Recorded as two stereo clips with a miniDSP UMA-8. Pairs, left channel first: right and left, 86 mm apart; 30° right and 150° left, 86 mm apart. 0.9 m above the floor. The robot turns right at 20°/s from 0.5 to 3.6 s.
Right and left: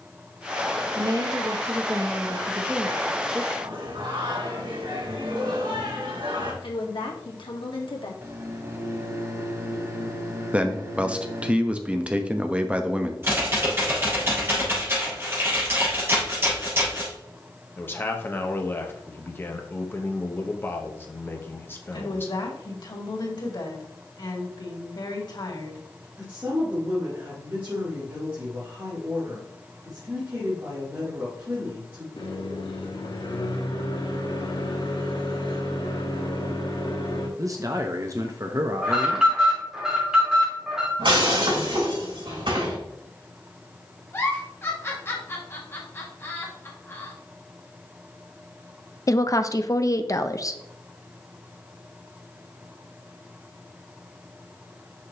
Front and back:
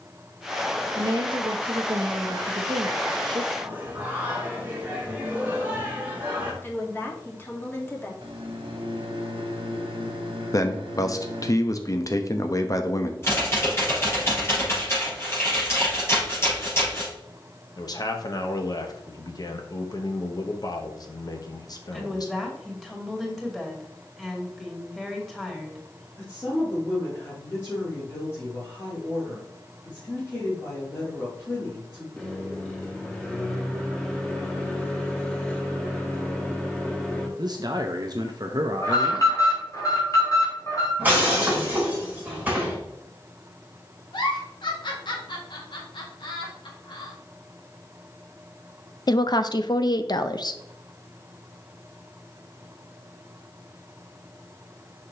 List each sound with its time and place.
0.9 s a woman speaking: 125° left, 0.7 m; by 3.5 s 175° left, 0.7 m
3.6 s singing: 80° left, 2 m
6.6 s a woman speaking: 95° right, 1.7 m
8.2 s a microwave: 145° left, 1.4 m
10.5 s a man speaking: 15° left, 0.7 m
13.2 s typing on a keyboard: 30° left, 4 m
17.8 s a man speaking: 35° right, 1.0 m
21.9 s a woman speaking: 115° right, 2 m
26.2 s a woman speaking: 30° left, 3 m
32.2 s a microwave: 110° right, 1.6 m
37.4 s a man speaking: 130° left, 0.7 m
38.8 s an alarm: 10° left, 3 m
41.0 s breaking glass: 80° left, 3.5 m
44.1 s a giggle: 35° right, 1.8 m
49.1 s a woman speaking: 50° right, 0.5 m